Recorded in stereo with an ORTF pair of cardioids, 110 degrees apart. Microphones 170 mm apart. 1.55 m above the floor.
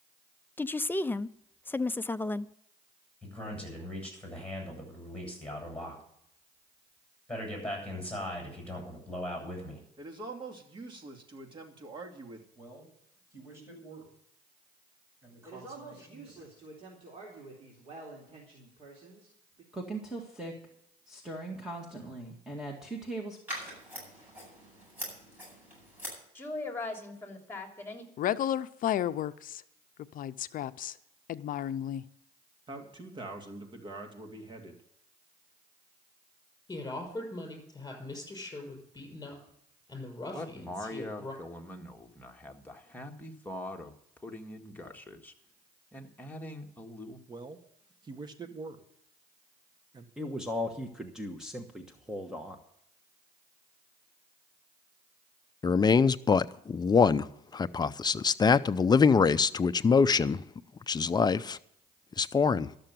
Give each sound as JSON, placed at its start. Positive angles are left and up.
{"t": 0.6, "sound": "a woman speaking", "azimuth_deg": 15, "distance_m": 0.5}
{"t": 3.2, "sound": "a man speaking", "azimuth_deg": 10, "distance_m": 8.5}
{"t": 10.0, "sound": "a man speaking", "azimuth_deg": -30, "distance_m": 2.5}
{"t": 12.6, "sound": "a man speaking", "azimuth_deg": -15, "distance_m": 7.0}
{"t": 15.4, "sound": "a man speaking", "azimuth_deg": -35, "distance_m": 3.5}
{"t": 19.7, "sound": "a woman speaking", "azimuth_deg": -5, "distance_m": 2.0}
{"t": 23.5, "sound": "scissors", "azimuth_deg": -10, "distance_m": 9.0}
{"t": 26.4, "sound": "a woman speaking", "azimuth_deg": 15, "distance_m": 3.0}
{"t": 28.2, "sound": "a woman speaking", "azimuth_deg": 60, "distance_m": 0.6}
{"t": 32.7, "sound": "a man speaking", "azimuth_deg": -30, "distance_m": 2.0}
{"t": 36.7, "sound": "a woman speaking", "azimuth_deg": 20, "distance_m": 6.0}
{"t": 40.3, "sound": "a man speaking", "azimuth_deg": 10, "distance_m": 1.7}
{"t": 47.3, "sound": "a man speaking", "azimuth_deg": -25, "distance_m": 1.5}
{"t": 50.2, "sound": "a man speaking", "azimuth_deg": -5, "distance_m": 1.2}
{"t": 55.6, "sound": "a man speaking", "azimuth_deg": 25, "distance_m": 0.5}